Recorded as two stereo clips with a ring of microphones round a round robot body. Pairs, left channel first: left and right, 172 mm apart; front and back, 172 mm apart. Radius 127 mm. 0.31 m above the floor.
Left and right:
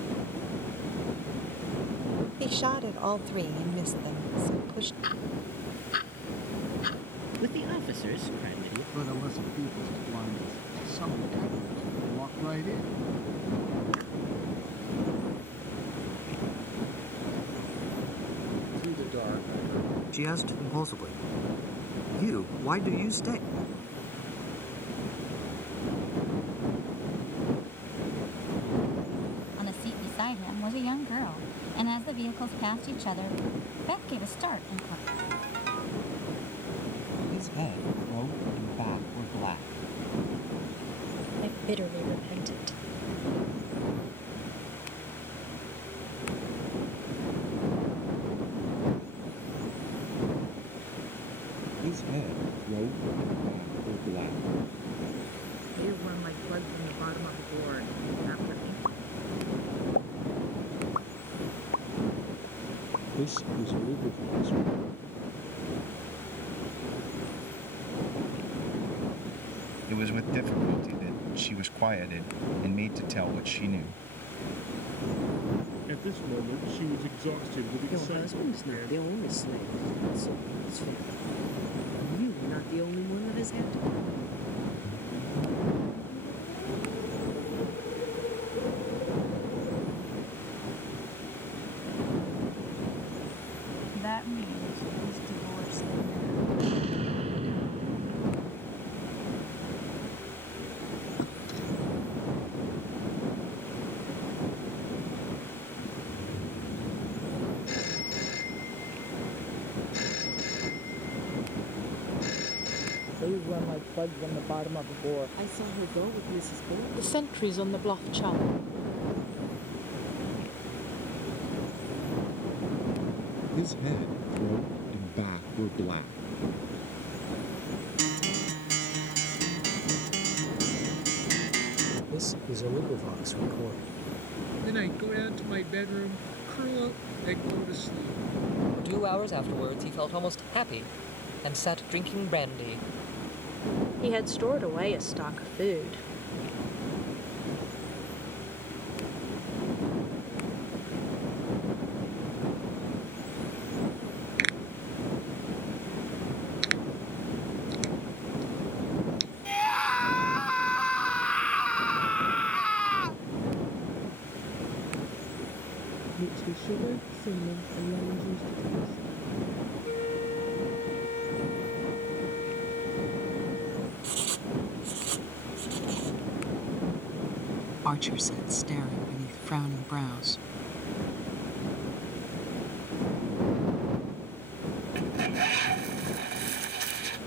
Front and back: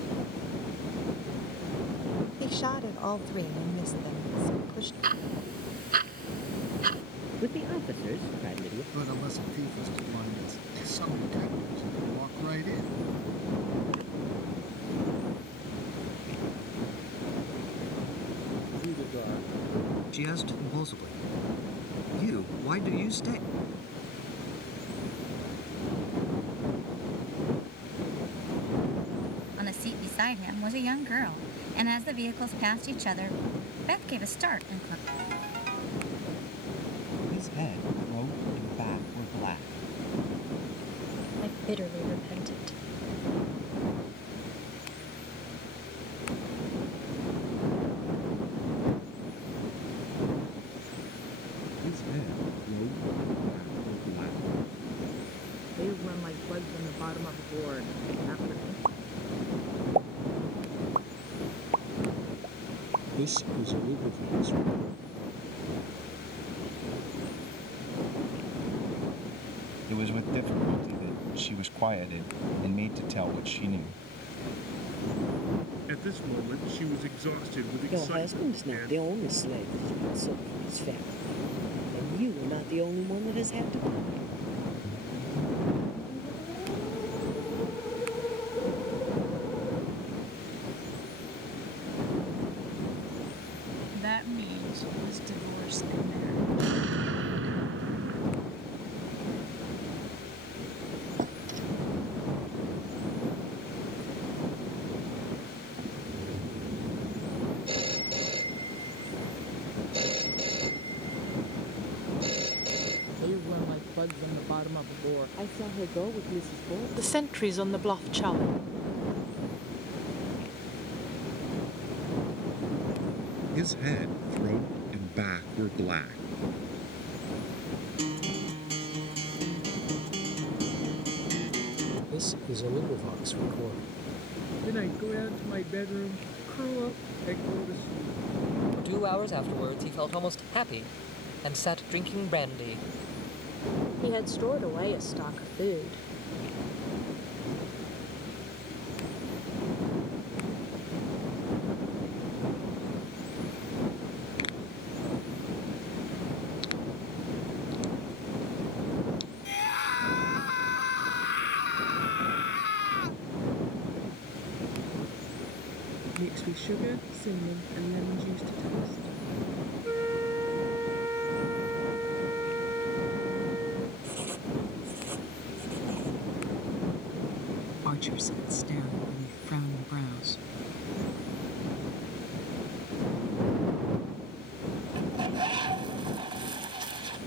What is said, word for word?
He shot at all three and missed them, so pushed... With the officers, cried Lydia. But unless a thief was to find some detectives, he could walk right in. Through the door. She asked impulsively. You? Why do you stay? On the seat beside him was a young girl, and as the vehicles passed each other, Beth gave a start and clucked. His head, throat, and back were black. I bitterly repented. His head, throat, and back were black. They have run my blood from the bottom of the board. This was a lubricant. It was with difficulty that she was quieted and made to tell what she knew. At this moment, she was exhausted with excitement. Your husband's not the only slave that sold from his family. And you are not the only one that has had to go. That means he's divorced them now. On the bottom of the board. I saw her go with Missus Gold. The sentries on the bluff challenge. His head, throat, and back were black. This is a LibriVox recording. Then I go down to my bedroom, curl up, and go to sleep. For two hours afterwards, he felt almost happy and sat drinking brandy. He had stored away a stock of food. Mixed with sugar, cinnamon, and lemon juice to taste. Archer sat staring beneath frowning brows.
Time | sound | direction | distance
2.4 | a woman speaking | 50° right | ?
5.0 | ticking | 145° left | ?
7.4 | a man speaking | 95° right | ?
8.9 | a man speaking | 175° right | ?
13.9 | a splash | 115° right | ?
18.8 | a man speaking | 60° right | ?
20.1 | a man speaking | 15° left | ?
29.6 | a woman speaking | 155° left | ?
35.1 | a ringtone | 125° right | ?
37.3 | a man speaking | 40° left | ?
41.4 | a woman speaking | 95° right | ?
51.8 | a man speaking | 40° right | ?
55.8 | a woman speaking | 95° right | ?
58.9 | a pop | 135° left | ?
63.2 | a man speaking | 155° left | ?
69.9 | a man speaking | 125° right | ?
75.9 | a man speaking | 155° right | ?
77.9 | a woman speaking | 130° left | ?
84.8 | a whoosh | 70° left | ?
93.9 | a woman speaking | 170° left | ?
96.6 | an explosion | 155° right | ?
101.2 | a drawer | 135° left | ?
107.7 | a phone ringing | 120° left | ?
113.2 | a woman speaking | 175° right | ?
115.4 | a woman speaking | 85° right | ?
117.0 | a woman speaking | 90° left | ?
123.5 | a man speaking | 155° left | ?
128.0 | a guitar | 115° right | ?
132.1 | a man speaking | 145° right | ?
134.6 | a woman speaking | 85° right | ?
138.8 | a man speaking | 45° left | ?
144.0 | a woman speaking | 10° right | ?
154.4 | a pop | 70° right | ?
159.4 | a scream | 5° left | ?
166.2 | a woman speaking | 165° left | ?
169.8 | a flute | 110° left | ?
174.0 | writing | 100° right | ?
177.8 | a woman speaking | straight ahead | ?
184.9 | a bird | 115° right | ?